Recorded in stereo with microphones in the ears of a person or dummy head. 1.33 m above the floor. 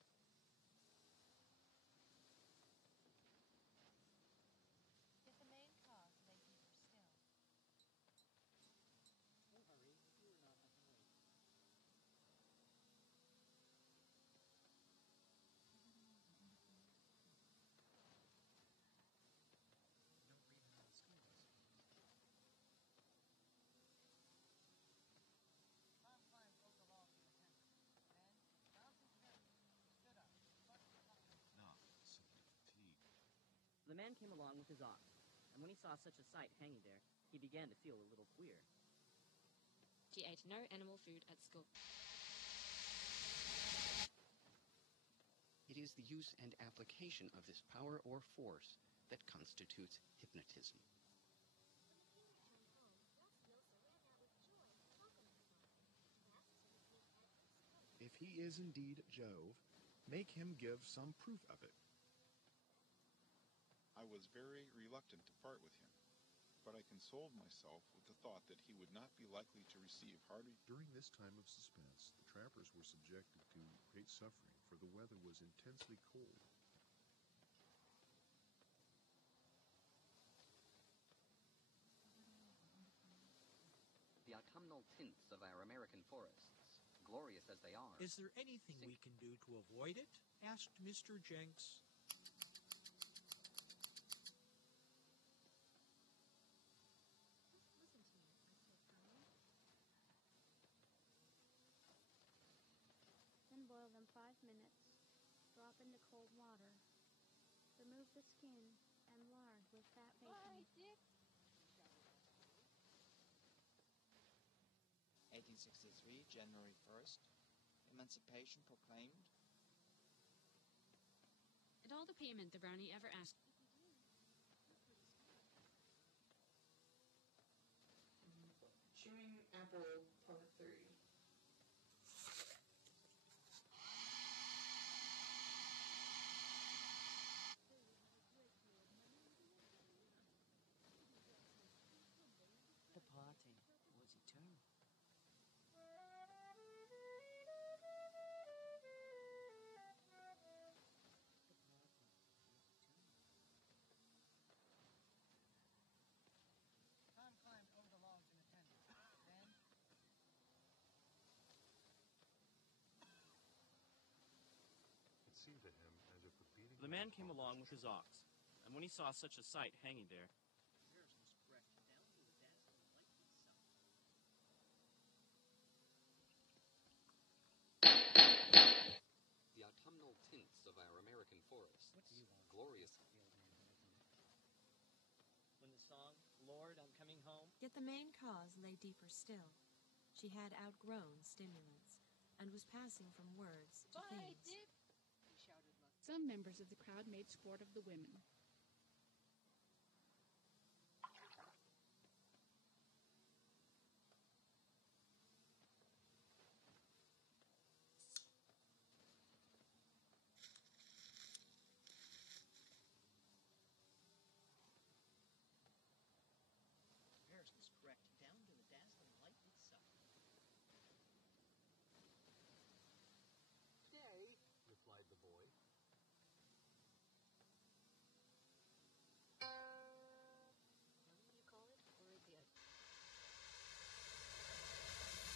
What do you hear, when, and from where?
5.2 s a woman speaking: 5° left (ahead or behind)
7.8 s tapping: 45° right (ahead or behind)
9.5 s a man speaking: 50° left (ahead or behind)
15.7 s a woman speaking: 30° left (ahead or behind)
20.2 s a man speaking: 85° right
26.0 s a man speaking: centre (ahead or behind)
31.2 s a man speaking: 90° left
33.9 s a man speaking: 55° right (ahead or behind)
40.1 s a woman speaking: 30° left (ahead or behind)
41.8 s a whoosh: 50° left (ahead or behind)
45.7 s a man speaking: 50° right (ahead or behind)
51.9 s a woman speaking: 80° right
58.0 s a man speaking: 55° right (ahead or behind)
64.0 s a man speaking: centre (ahead or behind)
70.7 s a man speaking: 75° right (ahead or behind)
75.8 s tearing paper: 20° left (ahead or behind)
82.0 s a woman speaking: 15° right (ahead or behind)
84.3 s a man speaking: 10° right (ahead or behind)
88.0 s a man speaking: 70° left (ahead or behind)
92.1 s scissors: 20° right (ahead or behind)
97.5 s a woman speaking: 65° right (ahead or behind)
103.5 s a woman speaking: 10° right (ahead or behind)
110.1 s a woman speaking: centre (ahead or behind)
115.3 s a man speaking: 30° left (ahead or behind)
121.8 s a woman speaking: 65° left (ahead or behind)
123.5 s a woman speaking: 25° left (ahead or behind)
128.2 s chewing: 60° right (ahead or behind)
133.7 s a hair dryer: 55° right (ahead or behind)
137.7 s a woman speaking: 45° right (ahead or behind)
142.9 s a woman speaking: 40° left (ahead or behind)
145.7 s a flute: centre (ahead or behind)
151.5 s a woman speaking: 45° right (ahead or behind)
157.2 s a man speaking: 45° left (ahead or behind)
158.9 s a cough: 15° right (ahead or behind)
165.3 s a man speaking: 20° left (ahead or behind)
166.8 s a man speaking: 45° left (ahead or behind)
170.7 s a man speaking: 75° right (ahead or behind)
176.2 s chewing: 45° left (ahead or behind)
177.8 s hammering: 5° left (ahead or behind)
179.6 s a man speaking: 40° left (ahead or behind)
181.9 s a man speaking: 50° right (ahead or behind)
185.6 s a man speaking: 10° right (ahead or behind)
187.6 s a woman speaking: 60° left (ahead or behind)
193.8 s a woman speaking: centre (ahead or behind)
196.0 s a woman speaking: 55° right (ahead or behind)
201.0 s a splash: 10° right (ahead or behind)
208.0 s a pop: 10° left (ahead or behind)
210.4 s crumpling: 70° right (ahead or behind)
217.1 s a man speaking: 55° left (ahead or behind)
223.8 s a man speaking: 25° right (ahead or behind)
229.4 s a guitar: 25° right (ahead or behind)
231.1 s a woman speaking: 5° right (ahead or behind)
232.6 s a whoosh: 75° left (ahead or behind)